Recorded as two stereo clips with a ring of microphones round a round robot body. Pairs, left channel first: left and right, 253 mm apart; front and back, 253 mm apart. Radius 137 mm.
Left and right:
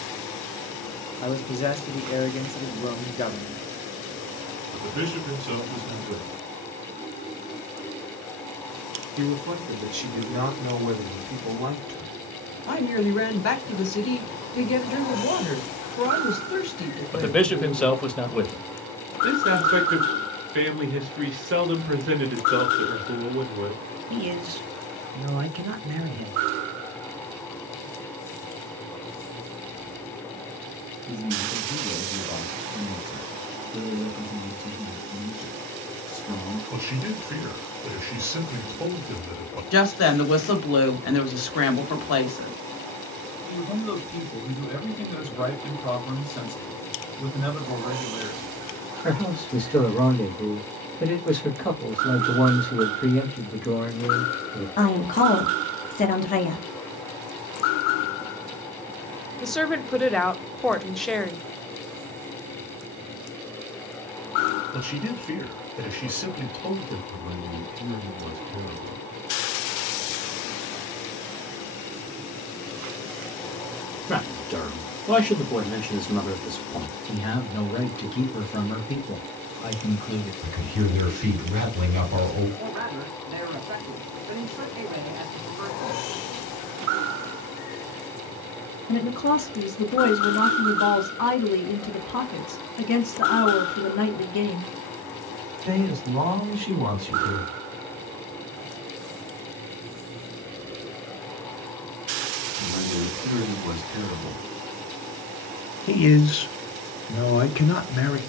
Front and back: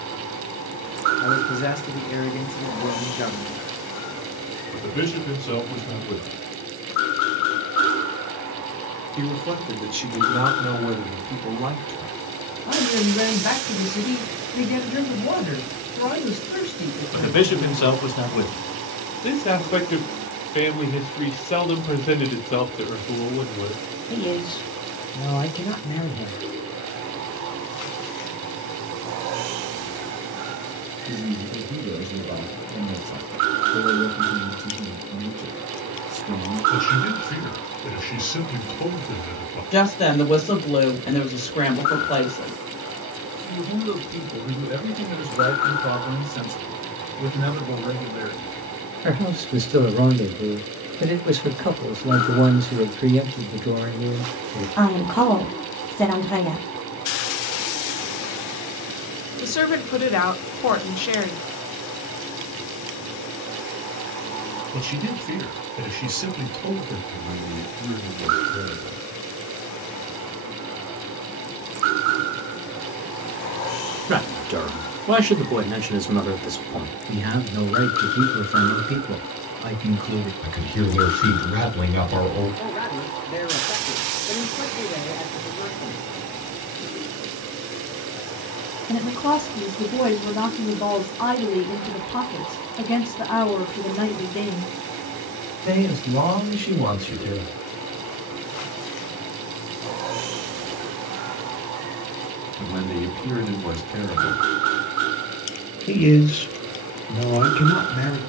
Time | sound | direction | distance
1.2 | a man speaking | 35° left | 0.5 m
4.7 | a man speaking | 75° right | 1.7 m
9.2 | a man speaking | 120° right | 1.2 m
12.7 | a woman speaking | 55° left | 1.0 m
17.1 | a man speaking | 5° left | 0.7 m
19.2 | a man speaking | 60° right | 1.0 m
24.1 | a man speaking | 70° right | 0.6 m
31.1 | a man speaking | 175° right | 0.9 m
36.7 | a man speaking | 20° right | 1.0 m
39.7 | a woman speaking | 65° left | 0.9 m
43.5 | a man speaking | straight behind | 1.3 m
49.0 | a man speaking | 175° left | 0.8 m
54.8 | a woman speaking | 75° left | 0.6 m
59.4 | a woman speaking | straight ahead | 0.5 m
64.7 | a man speaking | 170° right | 1.0 m
67.1 | a man speaking | 135° right | 1.7 m
74.1 | a man speaking | 175° left | 0.6 m
77.1 | a man speaking | 155° left | 0.5 m
80.4 | a man speaking | 140° right | 1.8 m
82.6 | a man speaking | 70° right | 1.6 m
88.9 | a woman speaking | 70° left | 0.6 m
95.6 | a man speaking | 125° right | 1.7 m
102.6 | a man speaking | 90° right | 1.4 m
105.9 | a man speaking | 60° left | 0.6 m